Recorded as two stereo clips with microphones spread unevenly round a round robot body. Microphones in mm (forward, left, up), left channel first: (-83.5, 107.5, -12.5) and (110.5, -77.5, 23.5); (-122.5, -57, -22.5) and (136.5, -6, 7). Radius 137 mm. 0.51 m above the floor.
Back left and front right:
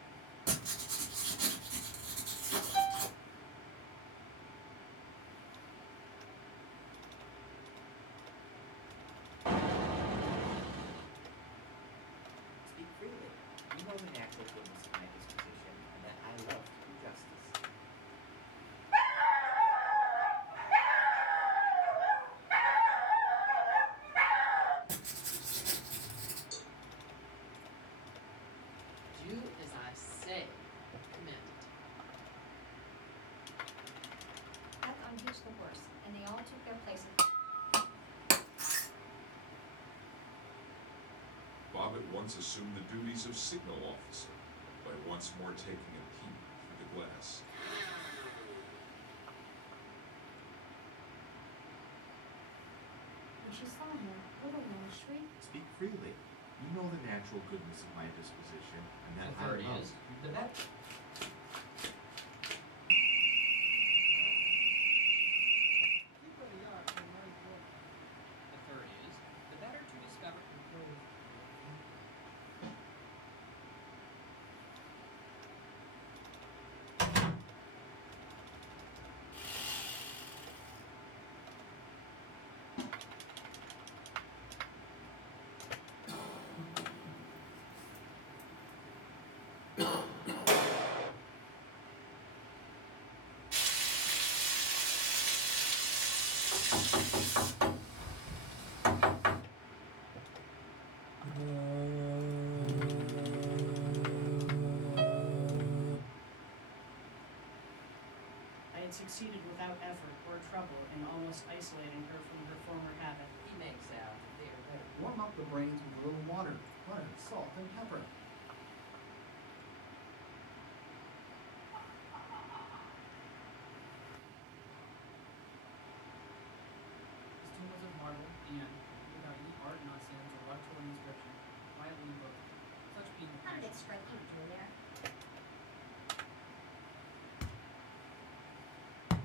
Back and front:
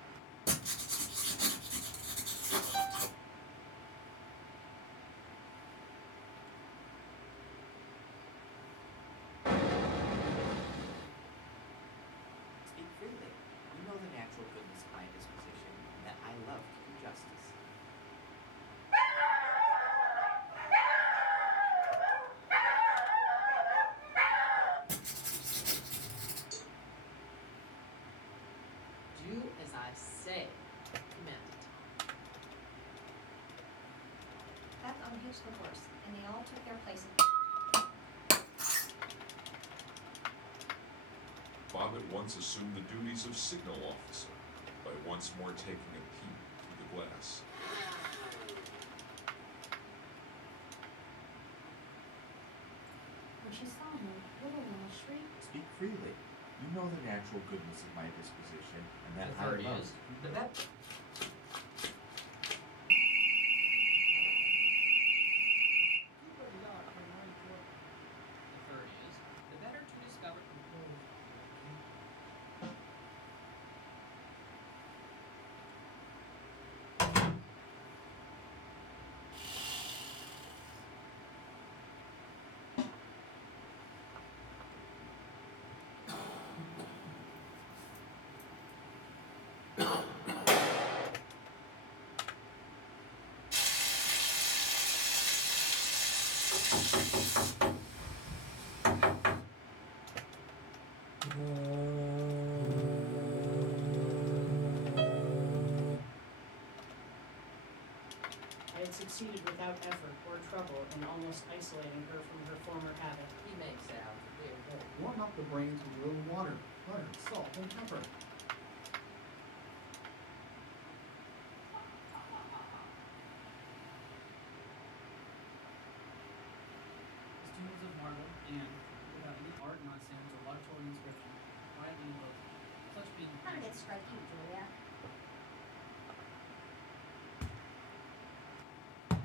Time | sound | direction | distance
0.5 | writing | 60° right | 2 m
2.7 | a piano | 75° right | 1.7 m
9.4 | an explosion | 35° right | 1.4 m
12.7 | a man speaking | 90° right | 1.0 m
18.9 | a dog barking | 45° right | 0.8 m
24.9 | writing | 40° right | 2.5 m
26.5 | a cowbell | 65° left | 1.3 m
29.1 | a woman speaking | 100° right | 1.0 m
34.8 | a woman speaking | 70° right | 2.5 m
37.2 | breaking glass | 50° right | 1.4 m
41.7 | a man speaking | 85° right | 1.4 m
47.5 | a blender | 70° right | 1.4 m
53.4 | a woman speaking | 30° right | 2 m
55.4 | a man speaking | 55° right | 3 m
59.2 | a man speaking | 65° right | 2.5 m
60.5 | crumpling | 105° right | 0.8 m
62.9 | an alarm | 30° right | 0.7 m
66.1 | a man speaking | 30° right | 2.5 m
68.5 | a man speaking | 5° right | 0.8 m
70.5 | a man speaking | 30° right | 1.7 m
72.6 | a snare drum | 70° right | 1.8 m
77.0 | a door slam | 95° right | 1.4 m
79.3 | sawing | 80° left | 0.5 m
82.8 | a snare drum | 170° right | 0.6 m
86.1 | a cough | 105° left | 1.4 m
90.5 | a clap | 80° right | 1.7 m
93.5 | frying | 65° right | 2.5 m
96.5 | knocking | 35° right | 1.9 m
101.2 | singing | 70° right | 0.8 m
105.0 | a piano | 30° right | 0.8 m
108.7 | a man speaking | 60° right | 1.7 m
113.4 | a woman speaking | 65° right | 2.0 m
114.9 | a man speaking | 25° right | 2 m
121.7 | laughter | 40° right | 2 m
127.4 | a man speaking | 60° right | 2 m
133.4 | a woman speaking | 70° right | 2.5 m
137.4 | a thud | 105° left | 0.6 m